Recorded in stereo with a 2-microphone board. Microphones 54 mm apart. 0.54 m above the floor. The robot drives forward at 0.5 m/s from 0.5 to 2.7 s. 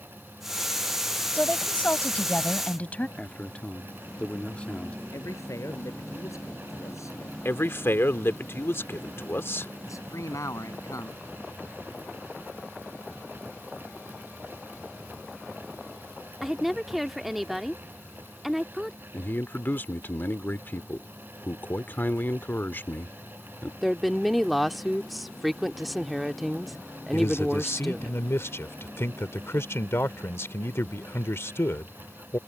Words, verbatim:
So they consulted together and determined. After a time, there were no sounds. Every fair liberty was given to us. Every fair liberty was given to us. The supreme hour had come. I had never cared for anybody, and I thought... And he introduced me to many great people who quite kindly encouraged me. There had been many lawsuits, frequent disinheritings, and it even worse still. It is a deceit and a mischief to think that the Christian doctrines can either be understood or...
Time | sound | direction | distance
1.3 | a woman speaking | 30° left (ahead or behind) | ?
3.2 | a man speaking | 25° left (ahead or behind) | ?
5.1 | a man speaking | 70° left (ahead or behind) | ?
7.5 | a man speaking | 50° left (ahead or behind) | ?
9.8 | a man speaking | 80° left | ?
16.4 | a woman speaking | 5° right (ahead or behind) | ?
19.1 | a man speaking | 40° left (ahead or behind) | ?
23.8 | a woman speaking | centre (ahead or behind) | ?
27.1 | a man speaking | 55° left (ahead or behind) | ?